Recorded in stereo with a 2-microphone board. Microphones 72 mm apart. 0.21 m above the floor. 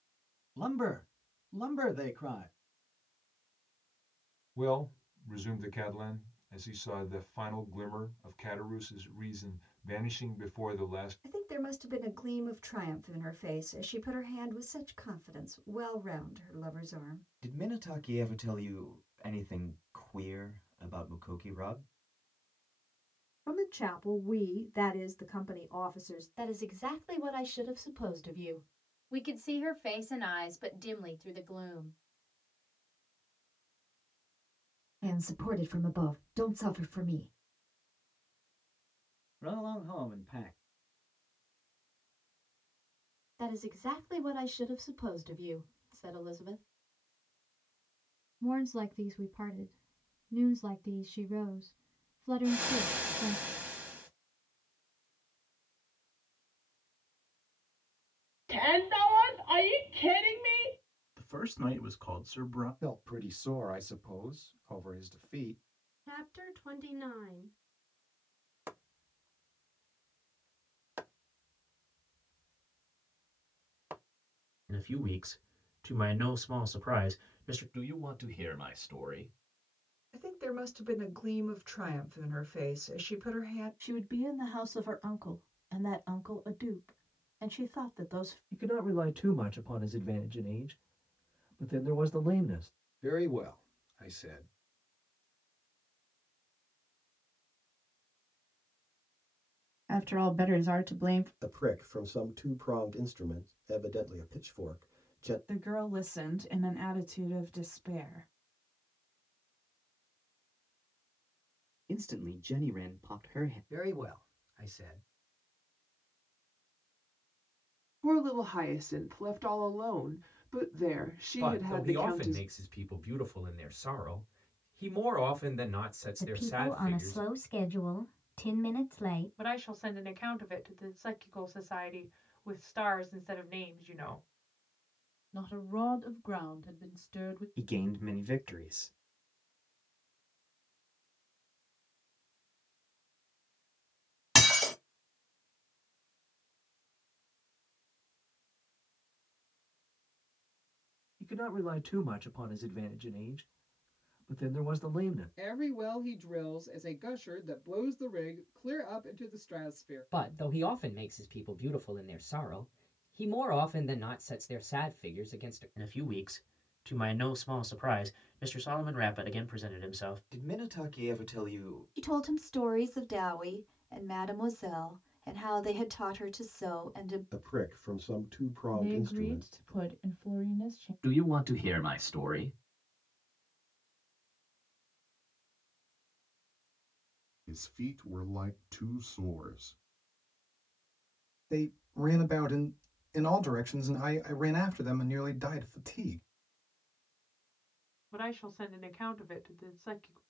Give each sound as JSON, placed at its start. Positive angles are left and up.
{"t": 0.6, "sound": "a man speaking", "side_deg": -15, "distance_m": 1.8}
{"t": 4.6, "sound": "a man speaking", "side_deg": 5, "distance_m": 1.5}
{"t": 11.2, "sound": "a woman speaking", "side_deg": -45, "distance_m": 2.0}
{"t": 17.4, "sound": "a man speaking", "side_deg": -30, "distance_m": 1.5}
{"t": 23.5, "sound": "a woman speaking", "side_deg": 25, "distance_m": 1.0}
{"t": 26.4, "sound": "a woman speaking", "side_deg": -15, "distance_m": 1.8}
{"t": 29.1, "sound": "a woman speaking", "side_deg": -10, "distance_m": 1.6}
{"t": 35.0, "sound": "a woman speaking", "side_deg": -30, "distance_m": 1.4}
{"t": 39.4, "sound": "a man speaking", "side_deg": 10, "distance_m": 1.3}
{"t": 43.4, "sound": "a woman speaking", "side_deg": -45, "distance_m": 1.8}
{"t": 48.4, "sound": "a woman speaking", "side_deg": -20, "distance_m": 1.8}
{"t": 52.4, "sound": "frying", "side_deg": -20, "distance_m": 0.8}
{"t": 58.5, "sound": "a shout", "side_deg": -40, "distance_m": 2.0}
{"t": 61.2, "sound": "a man speaking", "side_deg": -40, "distance_m": 1.9}
{"t": 62.8, "sound": "a man speaking", "side_deg": -20, "distance_m": 1.2}
{"t": 66.1, "sound": "a woman speaking", "side_deg": -45, "distance_m": 2.0}
{"t": 68.7, "sound": "chopping", "side_deg": -30, "distance_m": 0.6}
{"t": 74.7, "sound": "a man speaking", "side_deg": -45, "distance_m": 2.0}
{"t": 77.7, "sound": "a man speaking", "side_deg": -20, "distance_m": 1.7}
{"t": 80.1, "sound": "a woman speaking", "side_deg": -25, "distance_m": 1.5}
{"t": 83.8, "sound": "a woman speaking", "side_deg": -35, "distance_m": 1.3}
{"t": 88.5, "sound": "a man speaking", "side_deg": -15, "distance_m": 1.0}
{"t": 93.0, "sound": "a man speaking", "side_deg": -10, "distance_m": 1.4}
{"t": 99.9, "sound": "a woman speaking", "side_deg": -30, "distance_m": 1.1}
{"t": 101.4, "sound": "a man speaking", "side_deg": -45, "distance_m": 1.5}
{"t": 105.5, "sound": "a woman speaking", "side_deg": -20, "distance_m": 1.0}
{"t": 111.9, "sound": "a man speaking", "side_deg": -40, "distance_m": 1.3}
{"t": 113.7, "sound": "a man speaking", "side_deg": -45, "distance_m": 2.0}
{"t": 118.0, "sound": "a woman speaking", "side_deg": -45, "distance_m": 1.8}
{"t": 121.4, "sound": "a man speaking", "side_deg": -40, "distance_m": 2.0}
{"t": 126.2, "sound": "a woman speaking", "side_deg": 25, "distance_m": 1.1}
{"t": 129.4, "sound": "a woman speaking", "side_deg": 5, "distance_m": 1.1}
{"t": 135.3, "sound": "a woman speaking", "side_deg": 20, "distance_m": 1.0}
{"t": 137.6, "sound": "a man speaking", "side_deg": -20, "distance_m": 1.1}
{"t": 144.3, "sound": "dishes clattering", "side_deg": 0, "distance_m": 1.2}
{"t": 151.2, "sound": "a man speaking", "side_deg": -10, "distance_m": 1.2}
{"t": 155.4, "sound": "a woman speaking", "side_deg": -5, "distance_m": 1.7}
{"t": 160.1, "sound": "a man speaking", "side_deg": 25, "distance_m": 1.2}
{"t": 165.8, "sound": "a man speaking", "side_deg": 5, "distance_m": 1.1}
{"t": 170.3, "sound": "a man speaking", "side_deg": -20, "distance_m": 1.8}
{"t": 172.0, "sound": "a woman speaking", "side_deg": 0, "distance_m": 1.5}
{"t": 177.3, "sound": "a man speaking", "side_deg": -15, "distance_m": 1.1}
{"t": 178.7, "sound": "a woman speaking", "side_deg": -15, "distance_m": 0.9}
{"t": 181.0, "sound": "a man speaking", "side_deg": -35, "distance_m": 1.4}
{"t": 187.5, "sound": "a man speaking", "side_deg": -50, "distance_m": 2.0}
{"t": 191.5, "sound": "a man speaking", "side_deg": -35, "distance_m": 1.9}
{"t": 198.1, "sound": "a woman speaking", "side_deg": 15, "distance_m": 1.1}